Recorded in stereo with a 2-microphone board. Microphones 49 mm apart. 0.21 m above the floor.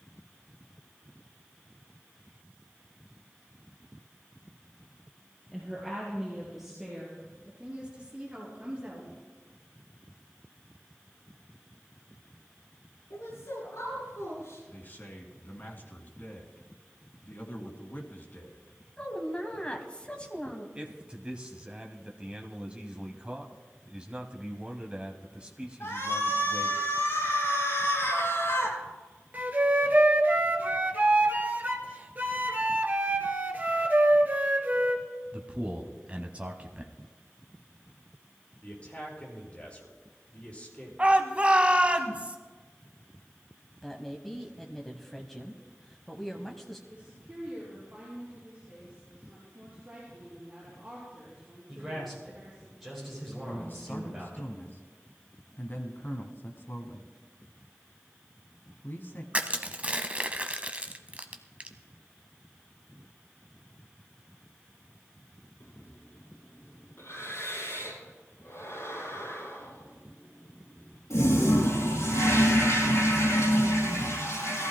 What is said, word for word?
and her agony of despair. The thing is to see how it comes out. It was so awful. They say the master is dead. The other with the whip is dead. Oh, Mama, it's such a long... If to this is added that the animal is easily caught, it is not to be wondered at that the species is on its way. The pool and its occupant. The attack in the desert. The escape. Advance! That may be, admitted Fred Jim, but we are much the superior refinement of his face is much more striking than that of Arthur's. He grasped it, just as his arms seemed about him. And then the colonel said slowly, "We say."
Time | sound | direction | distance
5.5 | a woman speaking | centre (ahead or behind) | 3 m
7.5 | a woman speaking | 20° right (ahead or behind) | 4 m
13.1 | a woman speaking | 80° left | 7 m
14.7 | a man speaking | 40° left (ahead or behind) | 2.5 m
19.0 | a woman speaking | 20° left (ahead or behind) | 1.5 m
20.8 | a man speaking | 25° right (ahead or behind) | 1.2 m
25.8 | a shout | 60° left (ahead or behind) | 7 m
29.3 | a flute | 40° right (ahead or behind) | 1.4 m
35.3 | a man speaking | 25° right (ahead or behind) | 1.2 m
38.6 | a man speaking | 25° left (ahead or behind) | 5 m
41.0 | a shout | 25° right (ahead or behind) | 1.3 m
43.8 | a woman speaking | 5° left (ahead or behind) | 1.0 m
46.9 | a woman speaking | 30° right (ahead or behind) | 5.5 m
51.7 | a man speaking | centre (ahead or behind) | 8.5 m
53.5 | a man speaking | 45° left (ahead or behind) | 1.5 m
59.3 | crushing | 30° right (ahead or behind) | 0.9 m
65.6 | breathing | 65° left (ahead or behind) | 7 m
71.1 | a toilet flushing | 80° left | 5 m